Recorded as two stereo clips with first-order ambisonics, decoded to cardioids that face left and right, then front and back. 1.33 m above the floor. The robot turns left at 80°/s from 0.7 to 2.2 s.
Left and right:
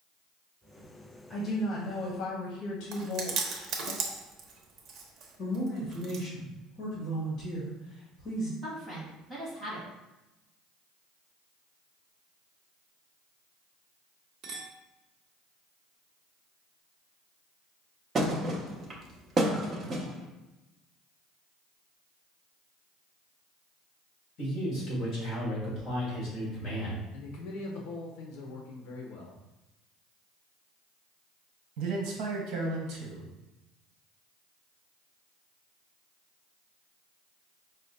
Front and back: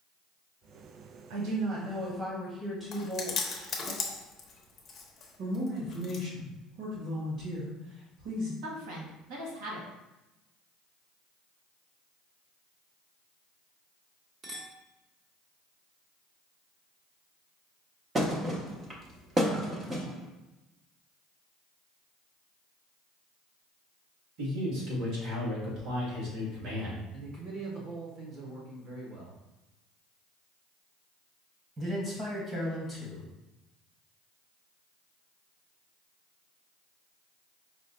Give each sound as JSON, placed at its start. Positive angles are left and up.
{"t": 1.3, "sound": "a woman speaking", "azimuth_deg": 175, "distance_m": 0.9}
{"t": 2.9, "sound": "chewing", "azimuth_deg": -55, "distance_m": 0.7}
{"t": 5.4, "sound": "a man speaking", "azimuth_deg": 135, "distance_m": 1.5}
{"t": 8.6, "sound": "a woman speaking", "azimuth_deg": -175, "distance_m": 1.6}
{"t": 14.4, "sound": "a clink", "azimuth_deg": -125, "distance_m": 1.1}
{"t": 18.1, "sound": "a thud", "azimuth_deg": -130, "distance_m": 0.7}
{"t": 24.4, "sound": "a man speaking", "azimuth_deg": 145, "distance_m": 2.0}
{"t": 27.1, "sound": "a man speaking", "azimuth_deg": 120, "distance_m": 0.8}
{"t": 31.8, "sound": "a man speaking", "azimuth_deg": -110, "distance_m": 1.3}